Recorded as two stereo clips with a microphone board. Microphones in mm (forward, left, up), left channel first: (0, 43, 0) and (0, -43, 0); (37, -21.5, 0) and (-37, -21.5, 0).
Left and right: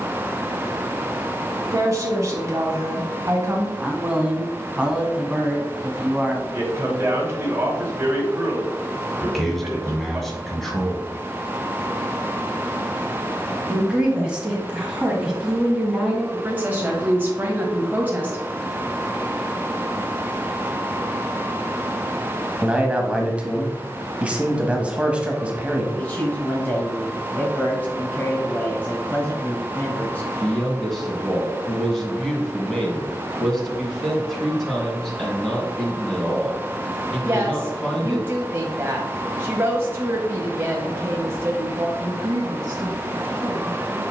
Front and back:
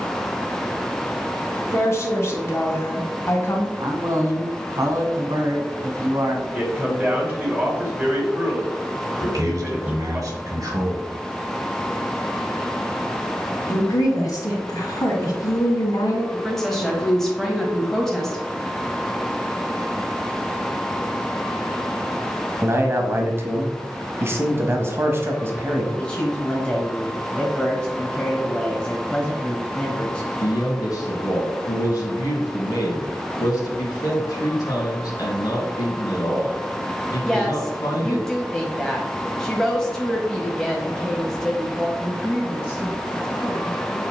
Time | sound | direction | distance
1.7 | a woman speaking | 45° right | 1.9 m
3.8 | a man speaking | 165° right | 1.7 m
6.5 | a man speaking | 120° right | 1.8 m
9.2 | a man speaking | 175° left | 2 m
13.7 | a woman speaking | 15° right | 2 m
16.3 | a woman speaking | 80° right | 1.5 m
22.6 | a man speaking | 155° right | 1.1 m
25.9 | a man speaking | 55° left | 1.1 m
30.4 | a man speaking | 5° left | 2.5 m
37.2 | a woman speaking | 75° right | 1.0 m
42.0 | a woman speaking | 60° right | 1.9 m